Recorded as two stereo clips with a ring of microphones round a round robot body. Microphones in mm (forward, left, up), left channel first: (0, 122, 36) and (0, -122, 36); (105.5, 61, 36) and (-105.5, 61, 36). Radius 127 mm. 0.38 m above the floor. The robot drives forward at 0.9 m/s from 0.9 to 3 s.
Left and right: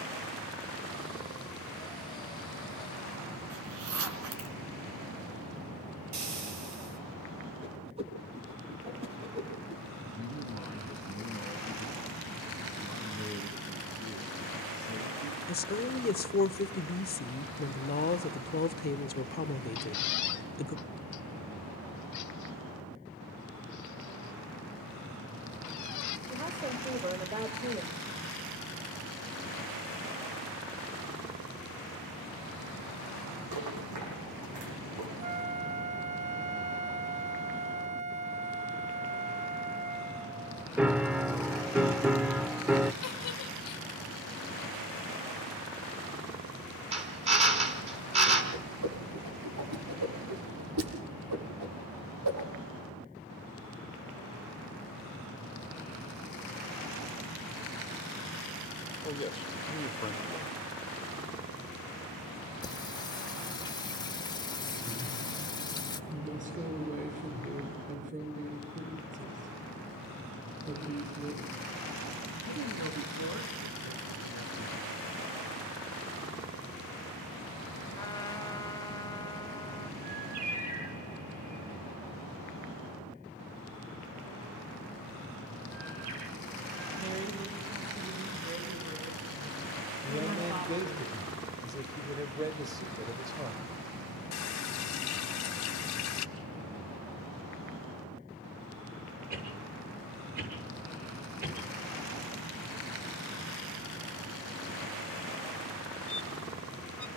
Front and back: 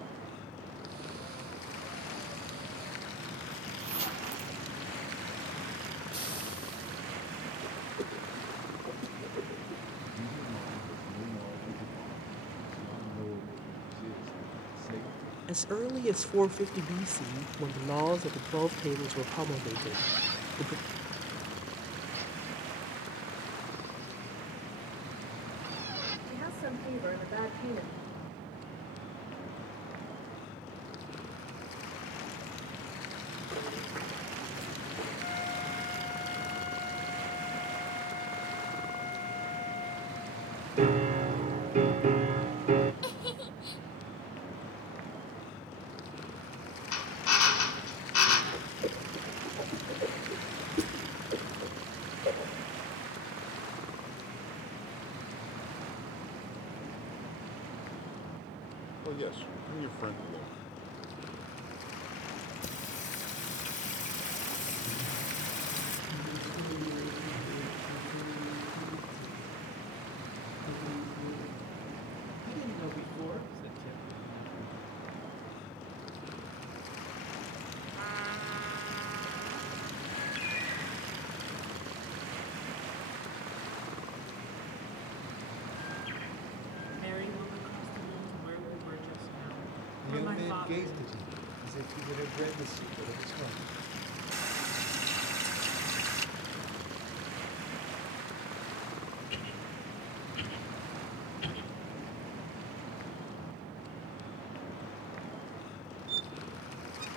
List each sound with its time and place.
3.5 s a zipper: 115° right, 3.5 m
6.1 s frying: 110° right, 5.5 m
7.6 s a whoosh: 155° right, 4.5 m
10.1 s a man speaking: 115° right, 3.5 m
15.5 s a woman speaking: 100° left, 1.0 m
19.8 s a squeak: 100° left, 0.7 m
26.3 s a woman speaking: 155° right, 1.9 m
33.5 s a rattle: 90° right, 8.5 m
35.2 s a flute: 40° right, 1.0 m
40.8 s a piano: 170° right, 0.6 m
43.0 s a giggle: 70° left, 1.5 m
46.9 s a drill: 25° right, 4 m
48.5 s a whoosh: 115° right, 4.5 m
59.0 s a man speaking: 40° left, 1.0 m
62.6 s singing: 25° left, 1.6 m
66.1 s a woman speaking: 30° right, 5.5 m
72.4 s a man speaking: 105° right, 4.5 m
78.0 s a trumpet: 165° left, 1.1 m
80.0 s a bird: 65° right, 7.5 m
87.0 s a woman speaking: 155° right, 5.5 m
90.0 s a man speaking: 160° right, 1.8 m
94.3 s a running tap: 105° left, 1.9 m
99.3 s a whoosh: 35° right, 7.5 m
106.1 s a squeak: 170° left, 0.6 m